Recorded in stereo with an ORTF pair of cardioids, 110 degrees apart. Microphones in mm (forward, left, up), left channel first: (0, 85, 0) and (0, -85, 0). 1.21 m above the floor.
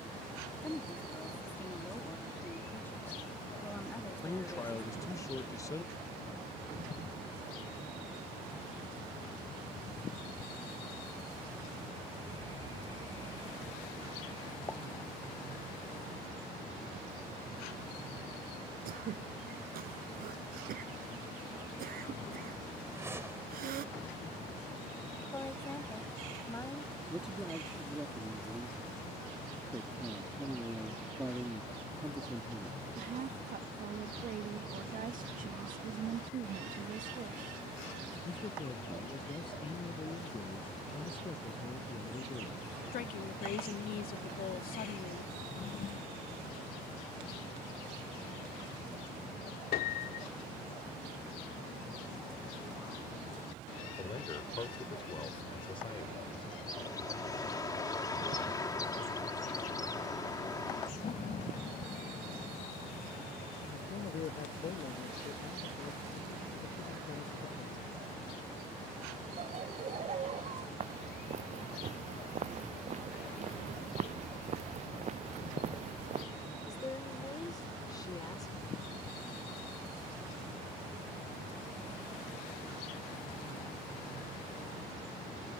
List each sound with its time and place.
0.6 s a woman speaking: 10° left
4.1 s a man speaking: 20° left
12.3 s an alarm: 30° right
14.7 s a pop: 15° left
18.9 s throat clearing: 60° right
22.9 s a whoosh: 15° right
25.3 s a woman speaking: 15° left
27.1 s a man speaking: 5° right
33.0 s a woman speaking: 55° right
38.2 s a man speaking: 30° left
42.9 s a woman speaking: 60° left
45.4 s a drawer: 50° left
49.7 s a piano: 65° left
54.0 s a man speaking: 30° left
56.7 s a bird: 20° left
61.0 s a door slam: 40° left
63.7 s a man speaking: 55° left
69.4 s laughter: 45° right
70.8 s footsteps: 45° right
76.7 s a woman speaking: 20° left